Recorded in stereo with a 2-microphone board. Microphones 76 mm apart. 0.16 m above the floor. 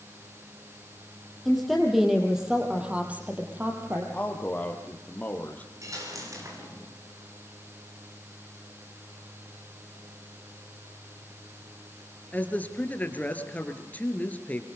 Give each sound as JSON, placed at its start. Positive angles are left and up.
{"t": 1.4, "sound": "a woman speaking", "side_deg": 0, "distance_m": 5.0}
{"t": 4.1, "sound": "a man speaking", "side_deg": 20, "distance_m": 3.0}
{"t": 5.8, "sound": "a dropped coin", "side_deg": -50, "distance_m": 7.0}
{"t": 12.3, "sound": "a man speaking", "side_deg": 20, "distance_m": 2.5}